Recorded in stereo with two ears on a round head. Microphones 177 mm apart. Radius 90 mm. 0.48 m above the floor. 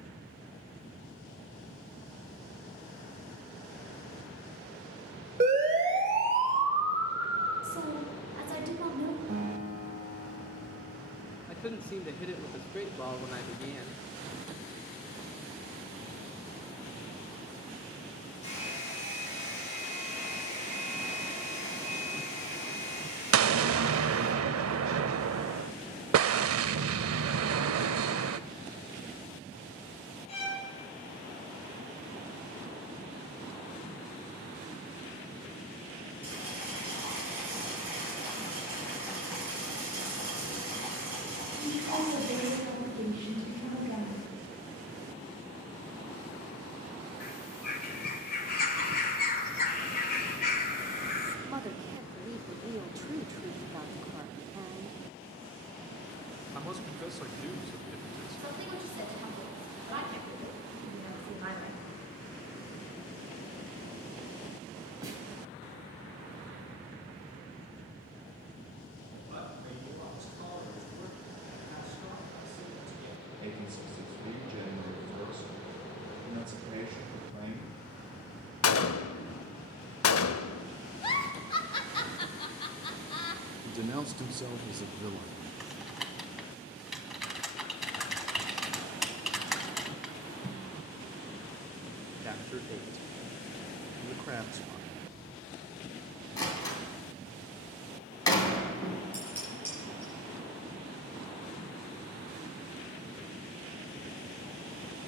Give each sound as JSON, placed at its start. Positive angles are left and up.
{"t": 5.4, "sound": "a siren", "side_deg": -40, "distance_m": 2.0}
{"t": 7.6, "sound": "a woman speaking", "side_deg": -45, "distance_m": 4.0}
{"t": 9.3, "sound": "a guitar", "side_deg": -30, "distance_m": 4.5}
{"t": 11.5, "sound": "a man speaking", "side_deg": 10, "distance_m": 0.7}
{"t": 18.4, "sound": "a hair dryer", "side_deg": 35, "distance_m": 5.0}
{"t": 23.3, "sound": "an explosion", "side_deg": -80, "distance_m": 0.5}
{"t": 30.3, "sound": "a violin", "side_deg": 35, "distance_m": 7.5}
{"t": 36.2, "sound": "boiling", "side_deg": -10, "distance_m": 7.0}
{"t": 41.6, "sound": "a woman speaking", "side_deg": -40, "distance_m": 7.5}
{"t": 47.2, "sound": "a bird", "side_deg": 50, "distance_m": 1.6}
{"t": 51.5, "sound": "a woman speaking", "side_deg": -20, "distance_m": 0.7}
{"t": 56.5, "sound": "a man speaking", "side_deg": 0, "distance_m": 1.2}
{"t": 58.4, "sound": "a woman speaking", "side_deg": -25, "distance_m": 5.0}
{"t": 65.0, "sound": "a snare drum", "side_deg": -20, "distance_m": 2.5}
{"t": 69.1, "sound": "a man speaking", "side_deg": -35, "distance_m": 5.5}
{"t": 73.4, "sound": "a man speaking", "side_deg": -25, "distance_m": 6.0}
{"t": 78.6, "sound": "a gunshot", "side_deg": 75, "distance_m": 0.6}
{"t": 81.0, "sound": "a giggle", "side_deg": 25, "distance_m": 1.0}
{"t": 83.6, "sound": "a man speaking", "side_deg": -20, "distance_m": 0.7}
{"t": 85.6, "sound": "typing on a keyboard", "side_deg": 0, "distance_m": 1.2}
{"t": 92.2, "sound": "a man speaking", "side_deg": -15, "distance_m": 0.8}
{"t": 96.4, "sound": "a door slam", "side_deg": 20, "distance_m": 3.0}
{"t": 99.1, "sound": "dishes clattering", "side_deg": 10, "distance_m": 6.5}